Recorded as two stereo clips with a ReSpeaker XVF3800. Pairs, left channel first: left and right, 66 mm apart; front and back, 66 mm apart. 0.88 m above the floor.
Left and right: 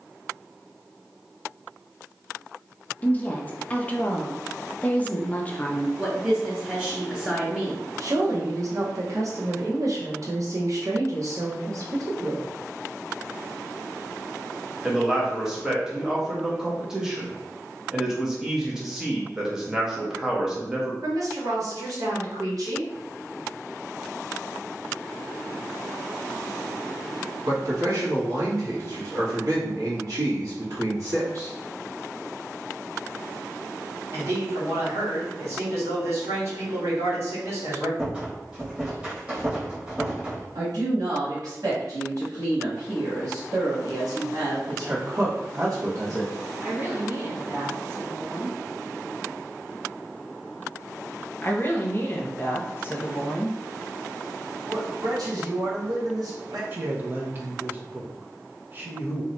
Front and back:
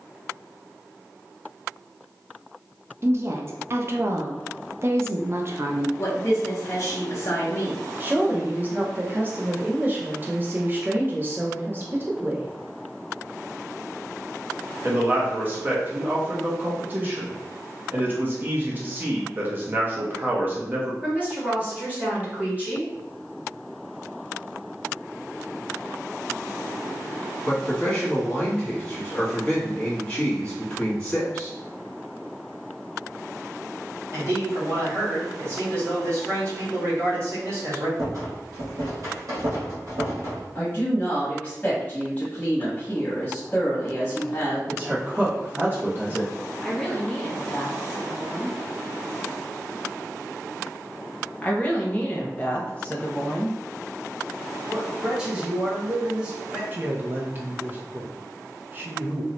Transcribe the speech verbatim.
And yet, after all, there isn't much harm. What business has she beside me? Surely it is not the custom of Englishmen to receive strangers so inhospitably. In the latter respect, he offered no competition, and it was easy to see that his natural powers had never... Are Mister Rossiter's down to Queechy? But professional wine tasters are forbidden any cheese between sips. Indeed, from what I heard, it seemed as though this strange people regarded sickness as... I do not expect you to clean up here as thoroughly as you have. It's her cook. That's what does it. I really needed that. I really needed that, said the boy. What wretches you are to live in this factory, gentlemen, to this boy. She who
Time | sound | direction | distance
3.0 | a woman speaking | 150° left | 0.5 m
6.0 | a woman speaking | 20° right | 0.9 m
8.0 | a woman speaking | 120° right | 1.0 m
14.8 | a man speaking | 165° right | 0.9 m
21.0 | a woman speaking | 115° right | 1.7 m
27.4 | a man speaking | 75° right | 1.8 m
34.1 | a man speaking | 135° right | 1.8 m
38.0 | a rattle | 155° right | 1.7 m
40.5 | a woman speaking | 70° right | 1.5 m
44.7 | a woman speaking | 120° right | 1.1 m
46.6 | a woman speaking | 75° right | 1.0 m
51.4 | a woman speaking | 55° left | 0.9 m
54.7 | a man speaking | 100° right | 1.2 m
56.7 | a man speaking | 135° right | 0.7 m